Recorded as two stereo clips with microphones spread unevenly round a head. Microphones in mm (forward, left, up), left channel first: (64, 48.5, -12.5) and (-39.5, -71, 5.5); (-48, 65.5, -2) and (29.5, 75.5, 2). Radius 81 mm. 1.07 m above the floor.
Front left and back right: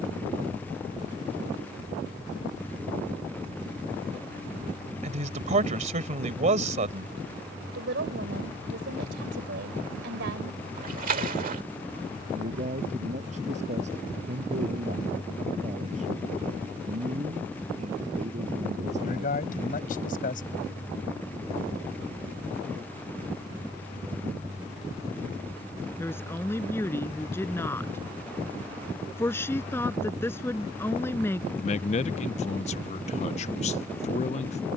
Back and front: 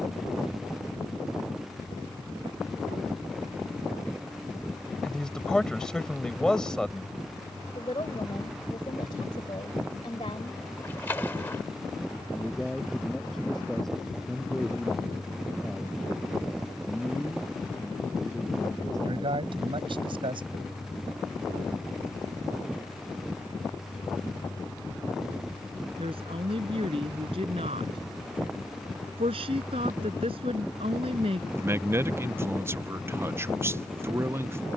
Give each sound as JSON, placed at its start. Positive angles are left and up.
{"t": 5.0, "sound": "a man speaking", "azimuth_deg": -85}
{"t": 7.8, "sound": "a woman speaking", "azimuth_deg": -115}
{"t": 10.8, "sound": "a splash", "azimuth_deg": -95}
{"t": 12.3, "sound": "a man speaking", "azimuth_deg": -85}
{"t": 19.0, "sound": "a man speaking", "azimuth_deg": 10}
{"t": 26.0, "sound": "a woman speaking", "azimuth_deg": -25}
{"t": 31.6, "sound": "a man speaking", "azimuth_deg": 60}